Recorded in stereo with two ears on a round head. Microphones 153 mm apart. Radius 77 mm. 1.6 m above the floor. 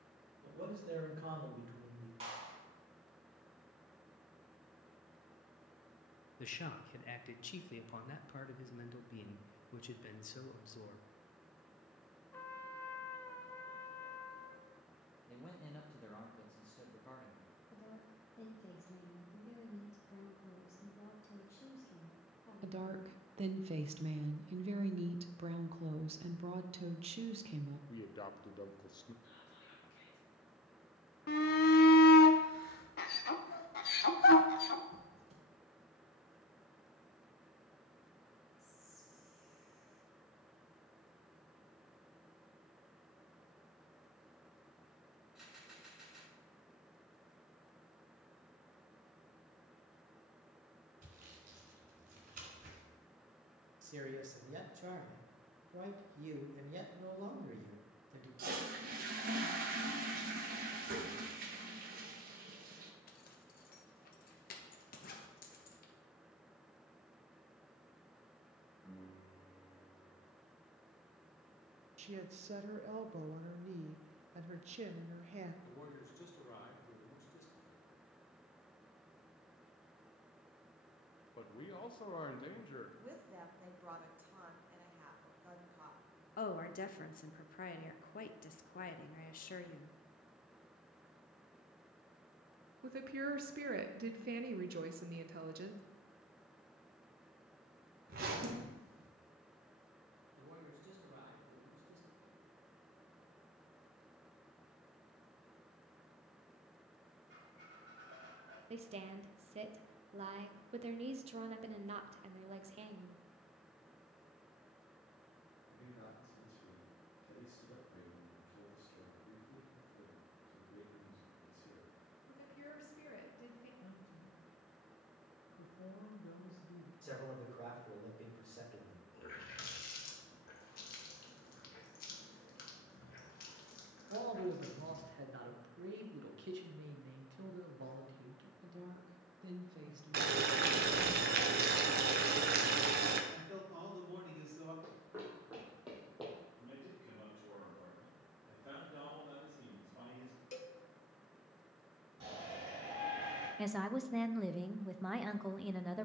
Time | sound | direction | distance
0.4 | a man speaking | 55° right (ahead or behind) | 2.5 m
2.2 | a clap | 35° right (ahead or behind) | 4 m
6.4 | a man speaking | 45° left (ahead or behind) | 0.6 m
12.3 | a trumpet | 15° left (ahead or behind) | 0.6 m
15.3 | a man speaking | 5° left (ahead or behind) | 0.7 m
17.7 | a woman speaking | 15° left (ahead or behind) | 0.8 m
22.6 | a woman speaking | 35° right (ahead or behind) | 0.5 m
27.9 | a man speaking | 25° left (ahead or behind) | 0.5 m
29.2 | whispering | 65° left (ahead or behind) | 0.8 m
31.3 | a shout | 55° left (ahead or behind) | 0.8 m
34.9 | a squeak | 40° right (ahead or behind) | 1.2 m
38.6 | whispering | centre (ahead or behind) | 3 m
45.4 | a camera shutter | 5° right (ahead or behind) | 5 m
51.0 | sawing | 50° right (ahead or behind) | 2.5 m
53.8 | a man speaking | 45° right (ahead or behind) | 1.5 m
58.4 | a toilet flushing | 50° right (ahead or behind) | 1.1 m
63.1 | a zipper | 55° left (ahead or behind) | 1.1 m
68.8 | a piano | centre (ahead or behind) | 2.5 m
72.0 | a woman speaking | 40° right (ahead or behind) | 0.6 m
75.6 | a man speaking | 20° left (ahead or behind) | 1.6 m
81.4 | a man speaking | 30° left (ahead or behind) | 0.8 m
83.0 | a woman speaking | 10° right (ahead or behind) | 1.1 m
86.4 | a woman speaking | 50° left (ahead or behind) | 0.6 m
92.8 | a woman speaking | 55° right (ahead or behind) | 0.7 m
98.1 | a zipper | 55° right (ahead or behind) | 1.2 m
100.4 | a man speaking | 45° right (ahead or behind) | 1.8 m
107.3 | a squeak | 65° right (ahead or behind) | 2.5 m
108.7 | a woman speaking | 35° right (ahead or behind) | 0.6 m
115.7 | a man speaking | 40° left (ahead or behind) | 2.5 m
122.3 | a woman speaking | 45° left (ahead or behind) | 1.6 m
123.8 | a woman speaking | 75° left (ahead or behind) | 0.9 m
127.0 | a man speaking | 5° left (ahead or behind) | 4.5 m
129.1 | a running tap | 55° left (ahead or behind) | 1.3 m
134.1 | a man speaking | 70° right (ahead or behind) | 1.2 m
138.6 | a woman speaking | 25° right (ahead or behind) | 1.4 m
140.1 | boiling | 60° right (ahead or behind) | 0.9 m
143.3 | a man speaking | 20° right (ahead or behind) | 4.5 m
144.8 | running footsteps | 15° right (ahead or behind) | 3 m
146.6 | a man speaking | 15° right (ahead or behind) | 3.5 m
150.5 | a cowbell | 40° left (ahead or behind) | 0.9 m
152.2 | a shout | 30° right (ahead or behind) | 4.5 m
153.6 | a woman speaking | centre (ahead or behind) | 0.5 m